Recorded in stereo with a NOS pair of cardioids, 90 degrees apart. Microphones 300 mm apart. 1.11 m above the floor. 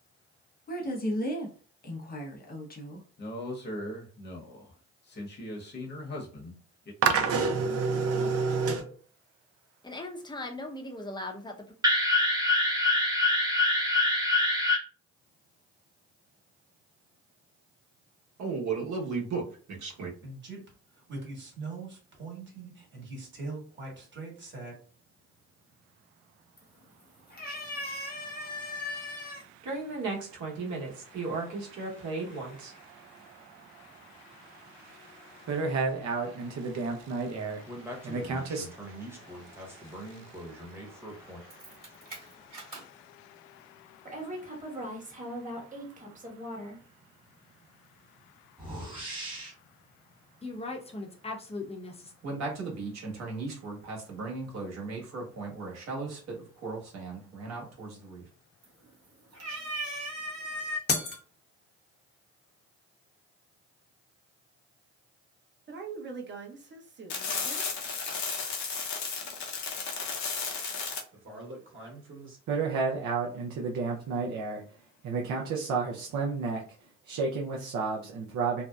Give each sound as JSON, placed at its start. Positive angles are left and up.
{"t": 0.7, "sound": "a woman speaking", "azimuth_deg": 30, "distance_m": 1.0}
{"t": 3.2, "sound": "a man speaking", "azimuth_deg": 35, "distance_m": 0.9}
{"t": 7.0, "sound": "a drill", "azimuth_deg": -50, "distance_m": 0.5}
{"t": 9.8, "sound": "a woman speaking", "azimuth_deg": 15, "distance_m": 0.6}
{"t": 11.8, "sound": "an alarm", "azimuth_deg": -10, "distance_m": 0.7}
{"t": 18.4, "sound": "a man speaking", "azimuth_deg": -65, "distance_m": 1.1}
{"t": 20.2, "sound": "a man speaking", "azimuth_deg": -40, "distance_m": 1.5}
{"t": 26.6, "sound": "a cat meowing", "azimuth_deg": 30, "distance_m": 0.8}
{"t": 29.6, "sound": "a woman speaking", "azimuth_deg": -65, "distance_m": 1.1}
{"t": 35.5, "sound": "a man speaking", "azimuth_deg": -60, "distance_m": 0.8}
{"t": 37.7, "sound": "a man speaking", "azimuth_deg": -10, "distance_m": 1.0}
{"t": 41.5, "sound": "keys jangling", "azimuth_deg": -30, "distance_m": 1.5}
{"t": 44.0, "sound": "a woman speaking", "azimuth_deg": -25, "distance_m": 1.3}
{"t": 48.6, "sound": "a whoosh", "azimuth_deg": -15, "distance_m": 1.3}
{"t": 50.4, "sound": "a woman speaking", "azimuth_deg": 20, "distance_m": 0.7}
{"t": 52.2, "sound": "a man speaking", "azimuth_deg": -55, "distance_m": 1.3}
{"t": 58.6, "sound": "a cat meowing", "azimuth_deg": -50, "distance_m": 1.0}
{"t": 60.9, "sound": "breaking glass", "azimuth_deg": 35, "distance_m": 0.7}
{"t": 65.7, "sound": "a woman speaking", "azimuth_deg": -35, "distance_m": 0.8}
{"t": 67.1, "sound": "frying", "azimuth_deg": 65, "distance_m": 0.7}
{"t": 71.1, "sound": "a man speaking", "azimuth_deg": -40, "distance_m": 1.2}
{"t": 72.5, "sound": "a man speaking", "azimuth_deg": -70, "distance_m": 0.6}